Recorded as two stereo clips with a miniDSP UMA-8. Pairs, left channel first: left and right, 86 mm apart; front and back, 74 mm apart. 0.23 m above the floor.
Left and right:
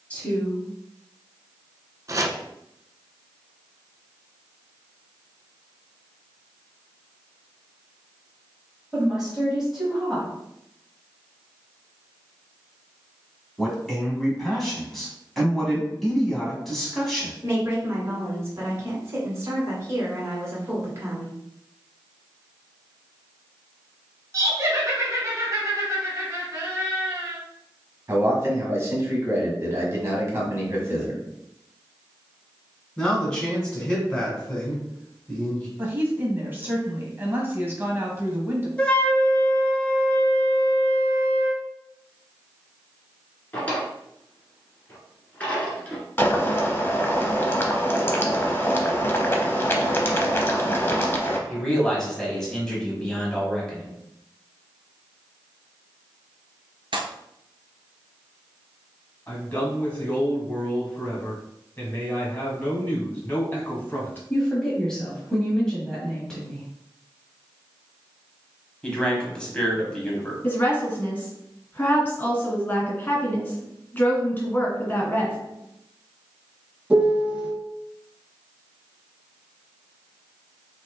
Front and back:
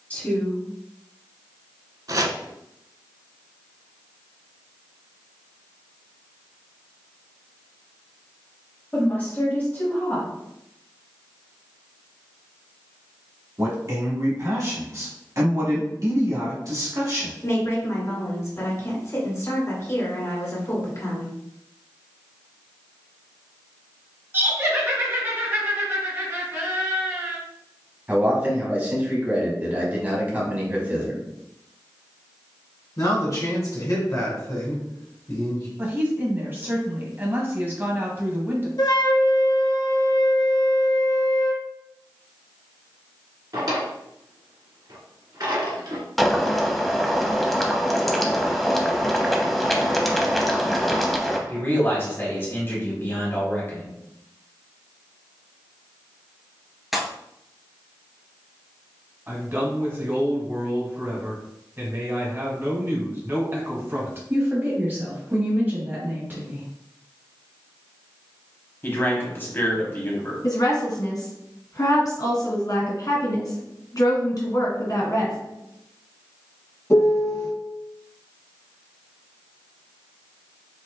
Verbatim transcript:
two, the mustard is too hot. What angry passions, and what an idiotic discussion. May break my bones, but I can't sit and starve up here, and I was a fool to come. How often have I since regretted that I did not accompany her thither? Now the chance to hit that thing. The ink. But he's in there, certainly, unless he has gone out through the window. He realizes that he has injured you beyond all reckoning. I'm done with the old world forever, and may I have no news, no echo from it. You forget yourself when you mention that name to me. He drank of the spirit of the universe. His restlessness, perhaps also his lack of happiness, drove him to work without rest.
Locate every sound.
0.1 s a woman speaking: 45° left, 1.0 m
2.1 s chopping: 140° right, 0.5 m
8.9 s a woman speaking: 10° right, 1.4 m
13.6 s a man speaking: 175° left, 1.6 m
17.4 s a woman speaking: 35° right, 1.8 m
24.3 s laughter: 135° right, 1.7 m
28.1 s a man speaking: 125° right, 1.3 m
33.0 s a man speaking: 10° left, 1.8 m
35.8 s a woman speaking: 135° right, 1.1 m
38.8 s a flute: 15° left, 0.8 m
43.5 s a drawer: 160° left, 1.3 m
46.2 s boiling: 85° left, 0.6 m
51.5 s a man speaking: 15° left, 1.5 m
56.9 s a pop: 90° right, 0.6 m
59.3 s a man speaking: 145° left, 1.6 m
64.3 s a woman speaking: 160° left, 1.1 m
68.8 s a man speaking: 20° left, 1.0 m
70.4 s a woman speaking: 25° left, 1.9 m
76.9 s a piano: 25° right, 1.1 m